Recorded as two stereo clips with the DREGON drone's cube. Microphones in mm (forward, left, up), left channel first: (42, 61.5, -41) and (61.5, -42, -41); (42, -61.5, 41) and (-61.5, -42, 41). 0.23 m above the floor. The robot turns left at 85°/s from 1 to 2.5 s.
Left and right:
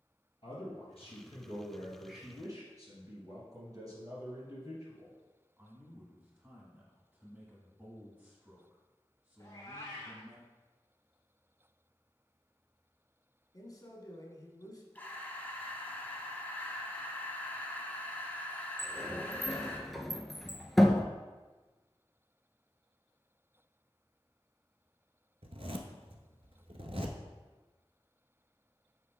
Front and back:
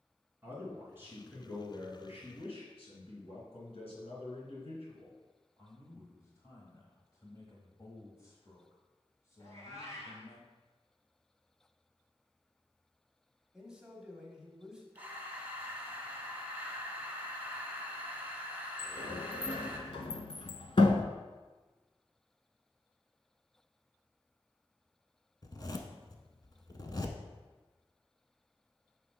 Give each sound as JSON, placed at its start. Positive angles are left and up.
{"t": 0.4, "sound": "a man speaking", "azimuth_deg": 100, "distance_m": 3.0}
{"t": 5.6, "sound": "a man speaking", "azimuth_deg": -25, "distance_m": 1.4}
{"t": 9.4, "sound": "a cat meowing", "azimuth_deg": 50, "distance_m": 1.9}
{"t": 13.5, "sound": "a man speaking", "azimuth_deg": 90, "distance_m": 1.3}
{"t": 14.9, "sound": "breathing", "azimuth_deg": 130, "distance_m": 1.1}
{"t": 18.8, "sound": "a sliding door", "azimuth_deg": 10, "distance_m": 0.6}
{"t": 25.4, "sound": "a zipper", "azimuth_deg": -65, "distance_m": 0.7}